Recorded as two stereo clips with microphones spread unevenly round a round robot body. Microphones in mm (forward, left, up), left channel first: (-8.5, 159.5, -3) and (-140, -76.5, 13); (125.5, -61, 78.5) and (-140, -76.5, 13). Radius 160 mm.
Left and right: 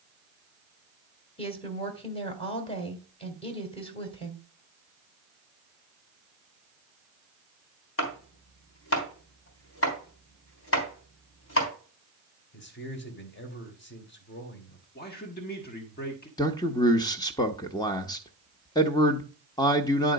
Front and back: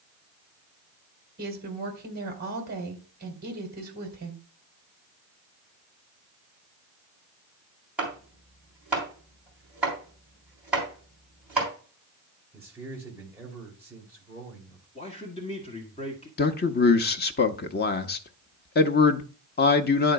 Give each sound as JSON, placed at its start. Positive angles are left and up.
{"t": 1.4, "sound": "a woman speaking", "azimuth_deg": 130, "distance_m": 2.5}
{"t": 8.0, "sound": "chopping", "azimuth_deg": 100, "distance_m": 3.5}
{"t": 12.5, "sound": "a man speaking", "azimuth_deg": 105, "distance_m": 2.5}
{"t": 14.9, "sound": "a man speaking", "azimuth_deg": 80, "distance_m": 1.3}
{"t": 16.4, "sound": "a man speaking", "azimuth_deg": 25, "distance_m": 0.7}